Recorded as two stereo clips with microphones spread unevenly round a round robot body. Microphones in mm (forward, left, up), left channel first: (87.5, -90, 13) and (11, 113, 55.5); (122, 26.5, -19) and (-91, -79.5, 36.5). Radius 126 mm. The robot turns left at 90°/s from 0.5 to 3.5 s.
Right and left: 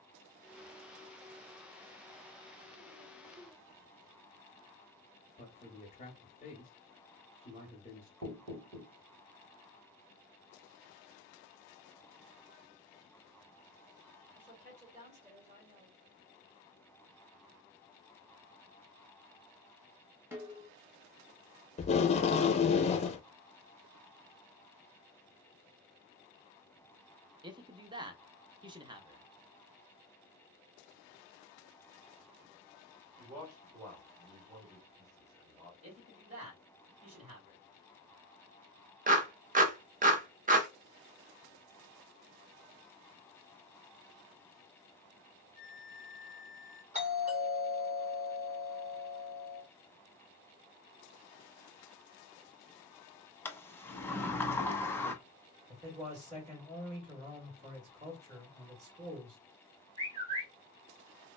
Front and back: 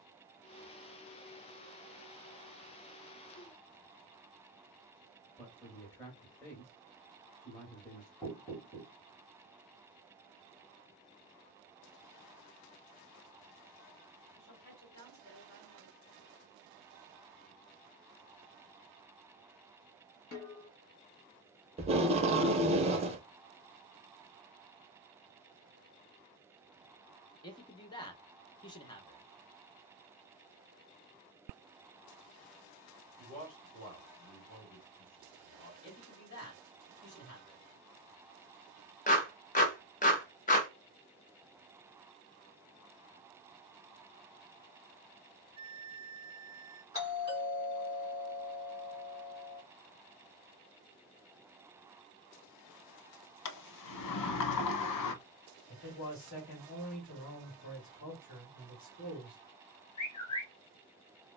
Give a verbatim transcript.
But for the attractive face, she might have been sport. She'll catch it downstairs, I know. If he could do that, he should have her. What? What? If he could do that, he should have her. It was second only to Rome for its culture and its schools.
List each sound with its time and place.
5.4 s a man speaking: 35° right, 1.1 m
8.2 s knocking: 90° left, 2.0 m
14.3 s a woman speaking: 50° left, 2.5 m
20.3 s a snare drum: 30° left, 1.4 m
21.8 s tape being pulled: 85° right, 0.6 m
27.4 s a man speaking: 40° left, 0.8 m
33.2 s a man speaking: 35° left, 1.9 m
35.8 s a man speaking: 45° left, 2 m
39.1 s a clap: 55° left, 0.9 m
45.6 s a flute: 80° right, 0.6 m
46.9 s a doorbell: 55° left, 2.5 m
53.5 s a sliding door: 15° left, 0.6 m
55.7 s a man speaking: 50° left, 2.0 m
60.0 s a bird: 45° left, 1.7 m